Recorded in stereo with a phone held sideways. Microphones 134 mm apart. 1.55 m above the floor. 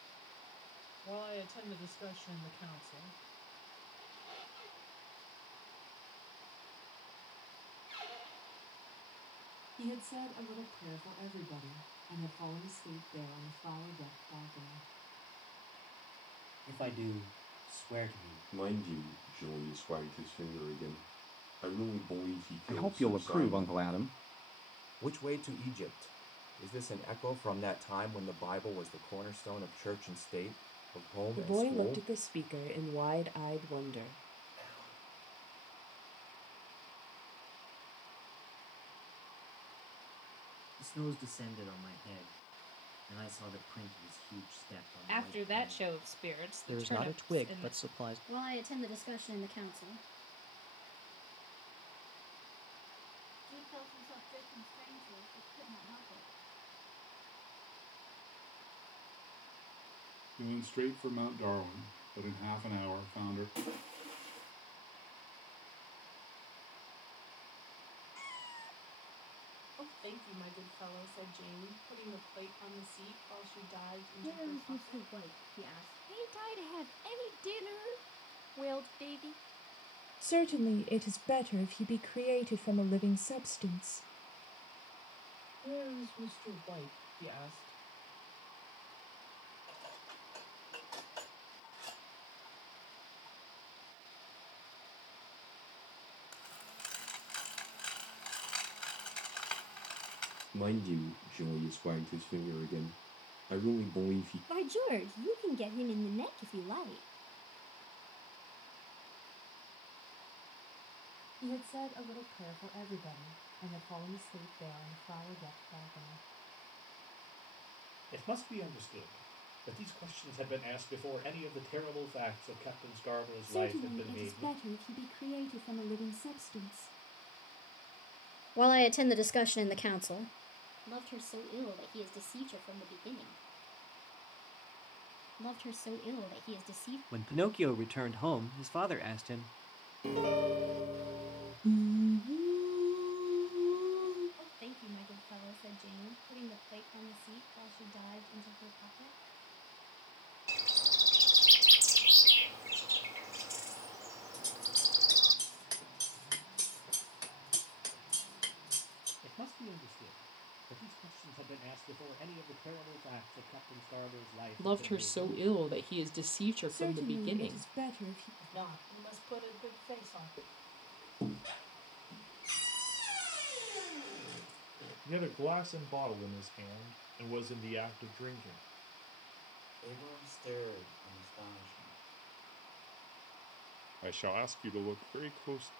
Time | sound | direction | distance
1.0 | a woman speaking | 30° left (ahead or behind) | 1.1 m
4.0 | a squeak | 35° right (ahead or behind) | 4.5 m
9.8 | a woman speaking | 45° right (ahead or behind) | 5 m
16.7 | a man speaking | 70° right (ahead or behind) | 2.5 m
18.5 | a man speaking | 5° right (ahead or behind) | 2 m
22.7 | a man speaking | 5° left (ahead or behind) | 0.6 m
25.0 | a man speaking | 25° left (ahead or behind) | 1.0 m
31.4 | a woman speaking | 65° right (ahead or behind) | 1.3 m
34.6 | whispering | 25° right (ahead or behind) | 1.4 m
40.8 | a man speaking | 5° right (ahead or behind) | 4 m
45.1 | a woman speaking | 55° right (ahead or behind) | 1.3 m
46.7 | a man speaking | 40° right (ahead or behind) | 0.5 m
48.3 | a woman speaking | 75° right (ahead or behind) | 1.5 m
53.5 | a woman speaking | 10° right (ahead or behind) | 6 m
60.4 | a man speaking | 80° right | 2.5 m
63.5 | a splash | 45° right (ahead or behind) | 2.5 m
68.2 | a cat meowing | 20° left (ahead or behind) | 1.4 m
69.8 | a woman speaking | 40° right (ahead or behind) | 5.5 m
74.2 | a woman speaking | 10° left (ahead or behind) | 1.9 m
76.1 | a woman speaking | 10° right (ahead or behind) | 0.9 m
80.2 | a woman speaking | 55° left (ahead or behind) | 0.7 m
85.6 | a woman speaking | 30° right (ahead or behind) | 6 m
89.7 | dishes clattering | 25° right (ahead or behind) | 6.5 m
96.3 | a dropped coin | 5° left (ahead or behind) | 1.7 m
100.5 | a man speaking | 70° right (ahead or behind) | 1.3 m
104.5 | a woman speaking | 55° right (ahead or behind) | 0.9 m
111.4 | a woman speaking | 5° left (ahead or behind) | 1.6 m
118.1 | a man speaking | 65° right (ahead or behind) | 3.5 m
123.5 | a woman speaking | 40° left (ahead or behind) | 1.1 m
128.6 | a woman speaking | 75° left (ahead or behind) | 0.6 m
130.9 | a woman speaking | 40° right (ahead or behind) | 2.5 m
135.4 | a woman speaking | 55° left (ahead or behind) | 0.9 m
137.1 | a man speaking | 5° right (ahead or behind) | 0.8 m
140.0 | a piano | 55° right (ahead or behind) | 2.5 m
141.6 | singing | 35° right (ahead or behind) | 1.0 m
144.4 | a woman speaking | 60° right (ahead or behind) | 2.5 m
150.5 | a bird | 20° right (ahead or behind) | 1.0 m
154.3 | scissors | 30° right (ahead or behind) | 2.5 m
159.2 | a man speaking | 55° right (ahead or behind) | 1.4 m
164.6 | a woman speaking | 40° right (ahead or behind) | 0.8 m
166.7 | a woman speaking | 80° right | 0.8 m
168.4 | a woman speaking | 45° right (ahead or behind) | 4.5 m
170.4 | a squeak | 30° right (ahead or behind) | 6.5 m
175.1 | a man speaking | 65° right (ahead or behind) | 1.5 m
179.8 | a man speaking | 55° right (ahead or behind) | 4 m
184.0 | a man speaking | 75° right (ahead or behind) | 0.6 m